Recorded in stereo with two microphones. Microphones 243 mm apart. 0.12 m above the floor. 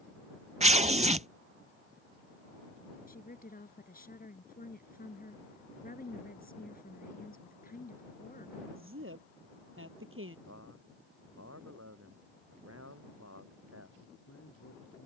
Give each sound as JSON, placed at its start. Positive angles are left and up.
{"t": 0.6, "sound": "tearing paper", "side_deg": -30}
{"t": 3.1, "sound": "a woman speaking", "side_deg": 35}
{"t": 8.7, "sound": "a woman speaking", "side_deg": -60}
{"t": 10.5, "sound": "a man speaking", "side_deg": -75}
{"t": 14.0, "sound": "a man speaking", "side_deg": 80}